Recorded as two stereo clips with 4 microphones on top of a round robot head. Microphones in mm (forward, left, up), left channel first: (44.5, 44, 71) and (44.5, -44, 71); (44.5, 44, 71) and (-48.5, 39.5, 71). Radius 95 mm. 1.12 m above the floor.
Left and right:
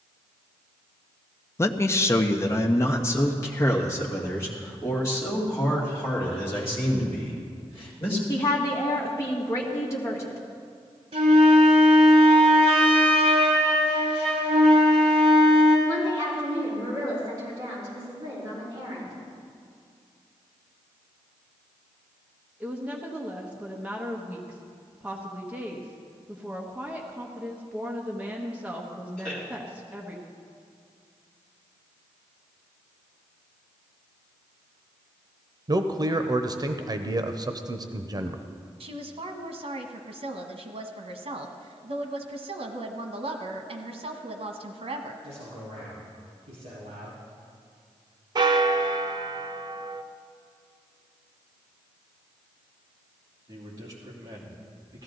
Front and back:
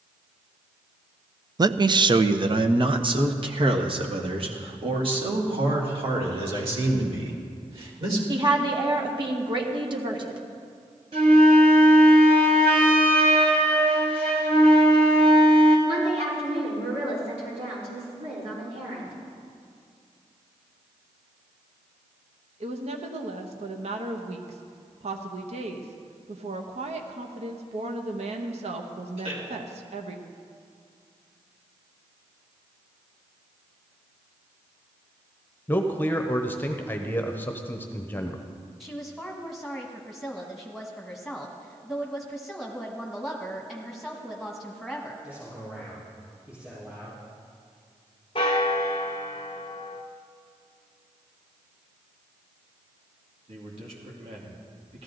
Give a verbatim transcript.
Let me show you that I am not so careless of others or so hard hearted as I seem to be. This He had the air of being greatly diverted. One day afternoon, Marilla sent her down to Missus Lynde's on an errand. It was nevertheless but a matter of weeks, possibly days, before a quiet confidence born of the man himself was manifest everywhere. No clear or distinct idea of substance in general. She was far more sorry for Priscilla than she was for herself, though it was Priscilla who had won the lover and herself who had lost him forever. Guess I'll go around, he said aloud. They were desperate men.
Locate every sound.
1.6 s a man speaking: 145° left, 0.5 m; by 8.2 s 155° left, 4 m
8.3 s a woman speaking: 150° left, 1.9 m
11.1 s a flute: 130° right, 1.8 m
15.9 s a woman speaking: 150° right, 4.5 m
22.6 s a woman speaking: 170° right, 1.1 m
29.2 s a man speaking: 170° left, 4 m
35.7 s a man speaking: 60° right, 0.8 m
38.8 s a woman speaking: 85° right, 1.3 m
45.2 s a man speaking: 105° right, 4.5 m
48.4 s a bell: 50° right, 0.5 m
53.5 s a man speaking: 150° right, 2.5 m